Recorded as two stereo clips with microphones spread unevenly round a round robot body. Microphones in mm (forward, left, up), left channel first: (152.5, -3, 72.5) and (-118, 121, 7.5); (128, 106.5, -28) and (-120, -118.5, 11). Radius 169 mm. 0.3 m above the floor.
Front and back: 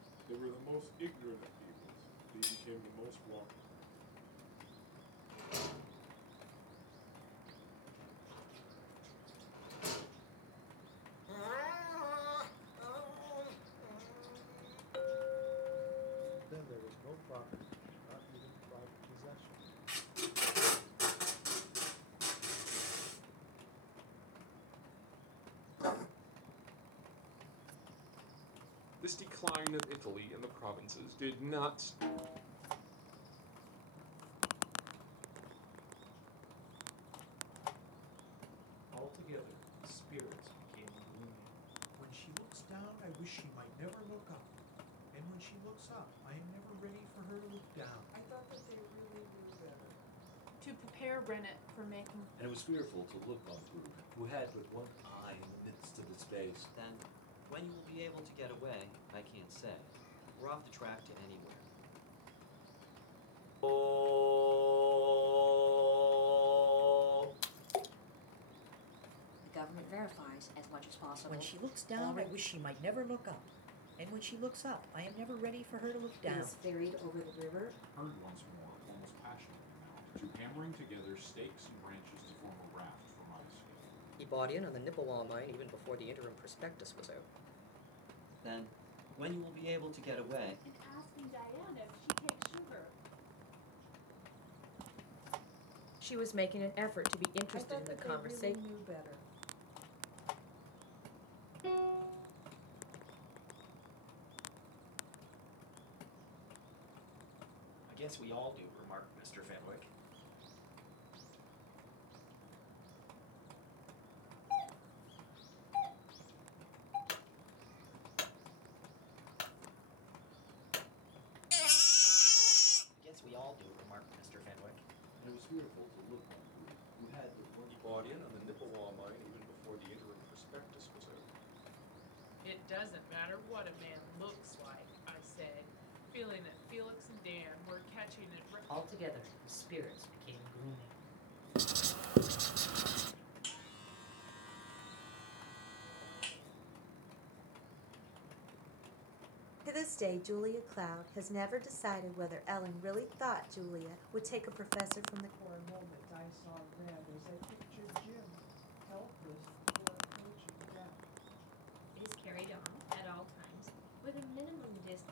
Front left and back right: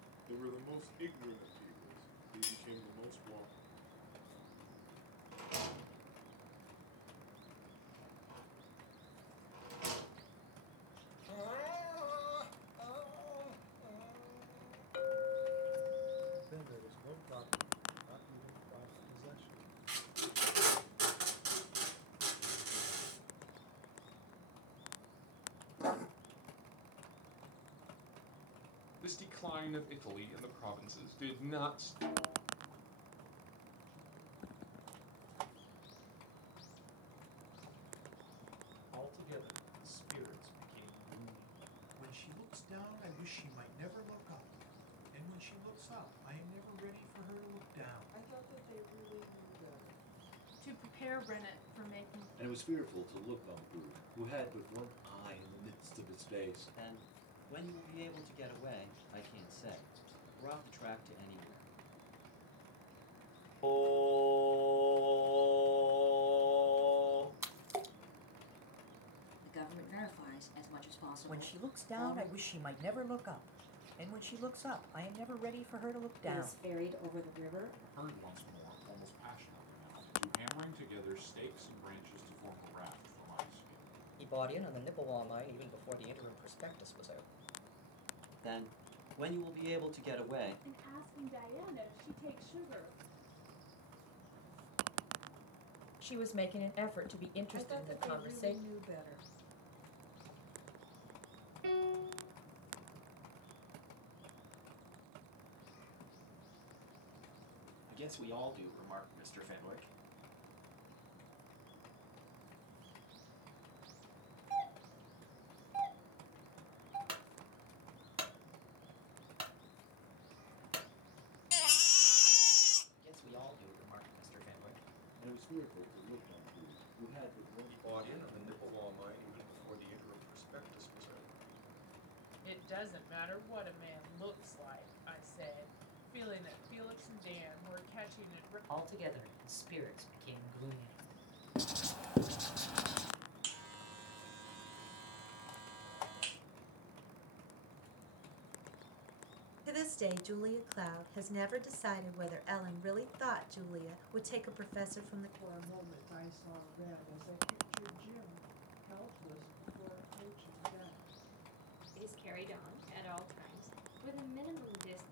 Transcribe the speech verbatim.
They were the most ignorant of peoples. They became the most wanted. Then there was no property, not even private possession. This decline of Italy and the provinces did not altogether. The spirits became gloomy. When she looks down, I wish she might never look up. And when she looks up, I am never ready for her to look down. I thought that they really knew better. To prepare Rennet for making. And it was fearful to look on Brute, who had but one eye in the midst of his face. And when you will be able to get away, I can't say. We're off the track to anywhere. Oh. The government verifies as much as possible. When she looks down, I wish she might never look up. And when she looks up, I am never ready for her to look down. It is ferried over the river. Heard once more, almost passionately, to hammering together stakes and branches to form a raft for my escape. He bought in on the Nippewa mine even before the interim prospectus was out. Then, when you will be able to get away? And asking Diana if she takes sugar. She was making an effort to be interested in the conversation. Really knew better. I guess we all do, remarked Mister Fenwick. We all do, remarked Mister Fenwick. And it was fearful to look on Brute, who had but one bought in on the Nippewa mine even before the interim prospectus was out. It doesn't matter what a man looks like, I said, feeling that Felix and Dan were catching it. Altogether, the spirits became gloomy. To this day, Julia Cloud has never decided whether Ellen really thought Julia would take a professor from the... For a moment I saw red as I pictured Jim, helpless before approaching death. It is carried on, at all times, with a minimum distance.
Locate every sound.
0.3 s a man speaking: 100° right, 3 m
2.4 s cutlery clinking: 30° left, 1.5 m
5.3 s a rattle: 95° right, 2.5 m
11.3 s crying: 5° left, 0.7 m
14.9 s a clink: 15° left, 1.7 m
16.5 s a man speaking: 115° right, 0.9 m
19.9 s tape being pulled: 110° right, 3 m
25.8 s writing: 50° right, 2.5 m
29.0 s a man speaking: 110° left, 1.4 m
32.0 s a snare drum: 75° right, 4.5 m
38.9 s a man speaking: 105° right, 4 m
42.0 s a man speaking: 85° right, 2 m
48.1 s a woman speaking: 25° right, 2.5 m
50.6 s a woman speaking: 40° left, 1.5 m
52.4 s a man speaking: 65° right, 3.5 m
56.8 s a man speaking: 10° right, 1.4 m
63.6 s singing: 5° right, 1.0 m
67.4 s a splash: 55° right, 0.9 m
69.5 s a woman speaking: 5° right, 1.9 m
71.3 s a man speaking: 135° left, 1.1 m
76.2 s a woman speaking: 70° right, 3.5 m
78.0 s a man speaking: 115° right, 3 m
84.2 s a man speaking: 15° left, 0.9 m
88.4 s a man speaking: 150° right, 1.4 m
90.6 s a woman speaking: 75° right, 4.5 m
96.0 s a woman speaking: 20° left, 0.9 m
97.5 s a woman speaking: 135° right, 1.4 m
101.6 s a piano: 110° right, 2.5 m
107.9 s a man speaking: 60° right, 3 m
114.5 s a doorbell: 175° left, 1.9 m
117.1 s a clunk: 60° right, 1.9 m
121.5 s a baby crying: 35° left, 0.7 m
122.9 s a man speaking: 35° left, 1.4 m
125.2 s a man speaking: 65° right, 3 m
127.7 s a man speaking: 155° right, 1.8 m
132.4 s a woman speaking: 30° right, 1.4 m
138.7 s a man speaking: 125° right, 2.5 m
141.6 s writing: 130° left, 0.5 m
143.4 s a buzzer: 110° right, 1.6 m
149.7 s a woman speaking: 160° right, 1.0 m
155.4 s a woman speaking: 105° right, 1.8 m
161.9 s a woman speaking: 70° right, 4 m